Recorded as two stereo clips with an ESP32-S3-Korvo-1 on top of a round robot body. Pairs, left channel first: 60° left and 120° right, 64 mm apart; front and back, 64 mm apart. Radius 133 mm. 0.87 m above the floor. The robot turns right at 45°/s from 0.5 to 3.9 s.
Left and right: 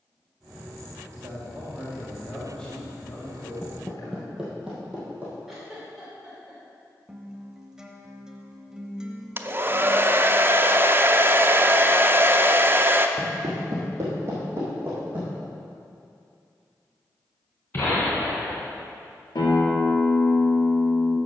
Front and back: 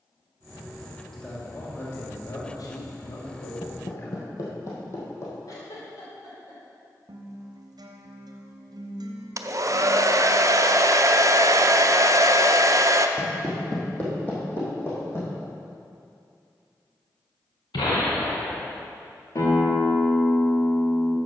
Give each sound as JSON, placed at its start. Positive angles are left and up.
{"t": 1.1, "sound": "a man speaking", "azimuth_deg": -85, "distance_m": 2.5}
{"t": 3.6, "sound": "footsteps", "azimuth_deg": -25, "distance_m": 1.6}
{"t": 5.5, "sound": "a giggle", "azimuth_deg": -35, "distance_m": 2.5}
{"t": 7.1, "sound": "a guitar", "azimuth_deg": 160, "distance_m": 0.8}
{"t": 9.4, "sound": "a hair dryer", "azimuth_deg": -165, "distance_m": 0.7}
{"t": 13.2, "sound": "footsteps", "azimuth_deg": -95, "distance_m": 2.0}
{"t": 17.7, "sound": "a gunshot", "azimuth_deg": 0, "distance_m": 2.5}
{"t": 19.4, "sound": "a guitar", "azimuth_deg": 35, "distance_m": 2.5}